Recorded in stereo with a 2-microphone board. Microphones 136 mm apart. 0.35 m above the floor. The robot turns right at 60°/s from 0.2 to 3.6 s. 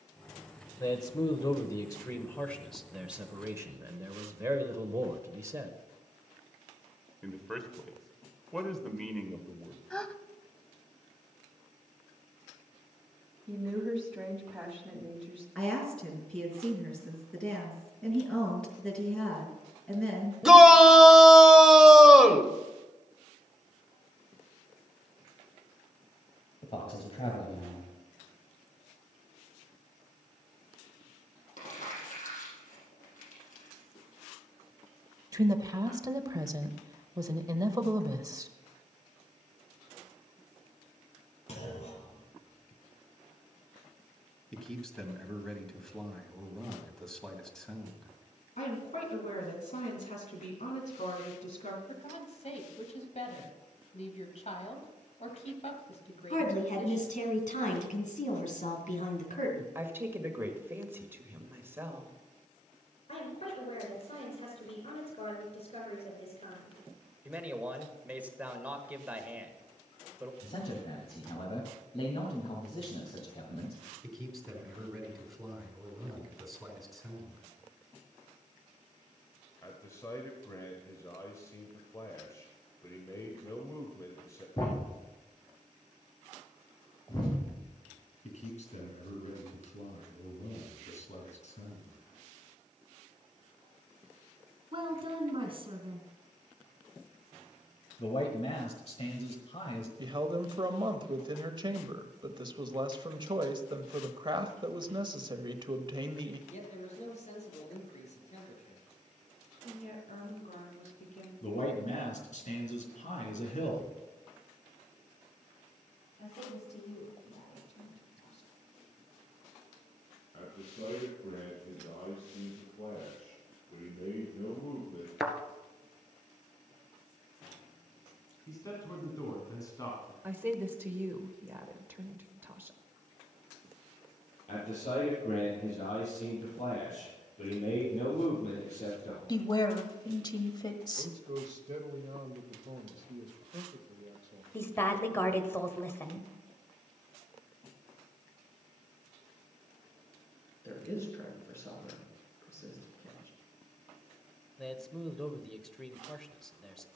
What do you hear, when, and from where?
0.8 s a man speaking: 55° left, 1.1 m; by 5.8 s 135° right, 1.1 m
7.2 s a man speaking: 5° left (ahead or behind), 1.3 m
9.9 s a gasp: 5° left (ahead or behind), 0.7 m
13.5 s a woman speaking: 10° right (ahead or behind), 1.9 m
15.6 s a woman speaking: 5° left (ahead or behind), 5 m
20.4 s a shout: 5° right (ahead or behind), 1.2 m
26.6 s a man speaking: 45° left (ahead or behind), 2 m
31.6 s crumpling: 85° left, 5 m
35.3 s a woman speaking: 25° right (ahead or behind), 1.0 m
41.5 s a clunk: 55° left (ahead or behind), 3 m
44.5 s a man speaking: 5° left (ahead or behind), 2 m
48.6 s a woman speaking: 70° left (ahead or behind), 3 m
51.9 s a woman speaking: 55° left (ahead or behind), 2.5 m
56.3 s a woman speaking: 70° left (ahead or behind), 3 m
59.8 s a woman speaking: 15° right (ahead or behind), 1.6 m
63.1 s a woman speaking: 55° left (ahead or behind), 3.5 m
67.2 s a man speaking: 10° right (ahead or behind), 1.5 m
70.4 s a man speaking: 50° left (ahead or behind), 2.5 m
74.0 s a man speaking: centre (ahead or behind), 3 m
79.6 s a man speaking: 25° left (ahead or behind), 1.4 m
84.6 s a thud: 30° left (ahead or behind), 3 m
88.2 s a man speaking: 60° left (ahead or behind), 4.5 m
94.7 s a woman speaking: 40° right (ahead or behind), 3 m
98.0 s a man speaking: 50° left (ahead or behind), 1.4 m
100.0 s a man speaking: 35° right (ahead or behind), 1.1 m
106.5 s a man speaking: 60° left (ahead or behind), 5 m
109.6 s a woman speaking: 75° left (ahead or behind), 3.5 m
111.4 s a man speaking: 65° left (ahead or behind), 4 m
116.2 s a woman speaking: 55° left (ahead or behind), 7.5 m
120.3 s a man speaking: 45° left (ahead or behind), 4.5 m
125.2 s a thud: centre (ahead or behind), 2.0 m
128.5 s a man speaking: 25° left (ahead or behind), 3.5 m
130.2 s a woman speaking: 15° right (ahead or behind), 1.3 m
134.5 s a man speaking: 65° left (ahead or behind), 7.5 m
139.3 s a woman speaking: 35° left (ahead or behind), 1.4 m
141.0 s a man speaking: 40° right (ahead or behind), 1.1 m
144.5 s a woman speaking: 20° left (ahead or behind), 1.5 m
150.6 s a woman speaking: 20° left (ahead or behind), 5.5 m
154.6 s a man speaking: 5° left (ahead or behind), 1.2 m